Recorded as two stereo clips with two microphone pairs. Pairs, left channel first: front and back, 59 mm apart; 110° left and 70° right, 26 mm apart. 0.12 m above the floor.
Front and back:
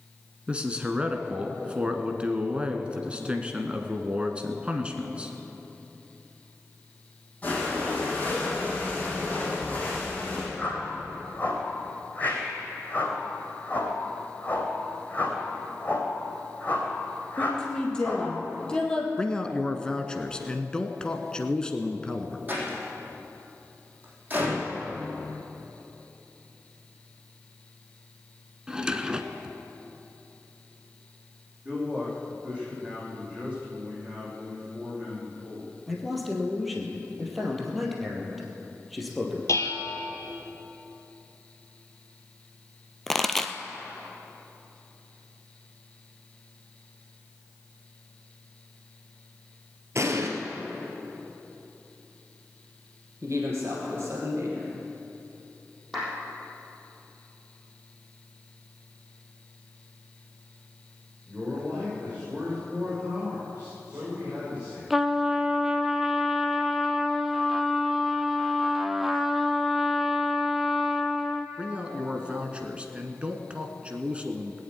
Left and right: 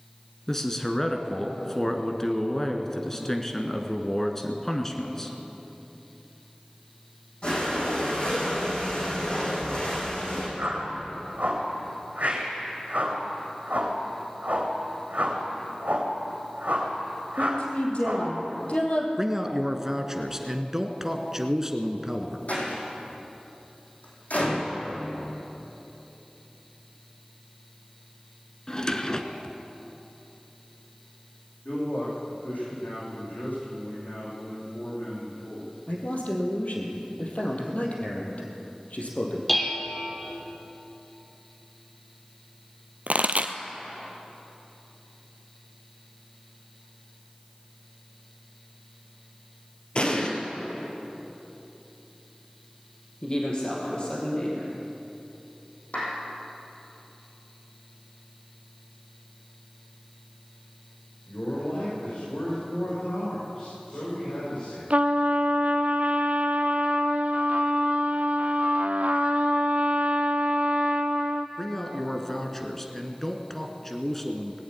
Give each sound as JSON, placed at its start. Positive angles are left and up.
{"t": 0.5, "sound": "a man speaking", "azimuth_deg": 160, "distance_m": 1.3}
{"t": 7.4, "sound": "breathing", "azimuth_deg": 65, "distance_m": 6.5}
{"t": 10.6, "sound": "a whoosh", "azimuth_deg": -60, "distance_m": 3.0}
{"t": 17.4, "sound": "a woman speaking", "azimuth_deg": 75, "distance_m": 3.5}
{"t": 19.2, "sound": "a man speaking", "azimuth_deg": -45, "distance_m": 1.1}
{"t": 22.5, "sound": "a door slam", "azimuth_deg": 125, "distance_m": 4.5}
{"t": 28.7, "sound": "a drawer", "azimuth_deg": 125, "distance_m": 0.8}
{"t": 31.6, "sound": "a man speaking", "azimuth_deg": 110, "distance_m": 6.5}
{"t": 35.9, "sound": "a man speaking", "azimuth_deg": 90, "distance_m": 3.0}
{"t": 39.5, "sound": "dishes clattering", "azimuth_deg": 25, "distance_m": 2.0}
{"t": 43.1, "sound": "a pop", "azimuth_deg": -85, "distance_m": 0.8}
{"t": 50.0, "sound": "an explosion", "azimuth_deg": 155, "distance_m": 2.0}
{"t": 53.2, "sound": "a man speaking", "azimuth_deg": 150, "distance_m": 2.5}
{"t": 55.9, "sound": "a clap", "azimuth_deg": 90, "distance_m": 5.0}
{"t": 61.3, "sound": "a man speaking", "azimuth_deg": 110, "distance_m": 7.0}
{"t": 64.9, "sound": "a trumpet", "azimuth_deg": -90, "distance_m": 0.6}
{"t": 71.6, "sound": "a man speaking", "azimuth_deg": 170, "distance_m": 1.2}